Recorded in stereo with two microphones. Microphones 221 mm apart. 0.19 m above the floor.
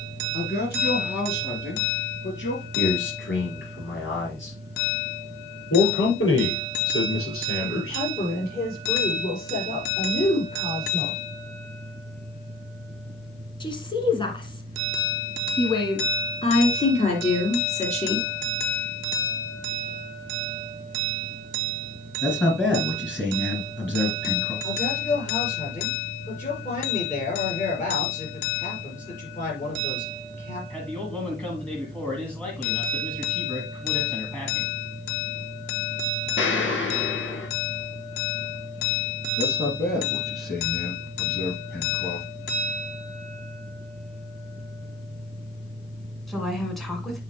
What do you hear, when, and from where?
0.3 s a man speaking: 45° left (ahead or behind), 2.5 m; by 2.6 s 60° left (ahead or behind), 4.5 m
2.8 s a man speaking: 55° left (ahead or behind), 4.5 m
5.7 s a man speaking: 70° left (ahead or behind), 4.5 m
7.7 s a woman speaking: 40° left (ahead or behind), 5 m
13.6 s a woman speaking: 20° left (ahead or behind), 1.7 m
16.4 s a woman speaking: 30° left (ahead or behind), 3 m
22.2 s a man speaking: 10° left (ahead or behind), 2.5 m
24.6 s a man speaking: 35° left (ahead or behind), 4.5 m
30.7 s a man speaking: 5° left (ahead or behind), 1.6 m
36.4 s an explosion: 60° left (ahead or behind), 3.5 m
39.4 s a man speaking: 50° left (ahead or behind), 4 m
46.3 s a woman speaking: centre (ahead or behind), 2 m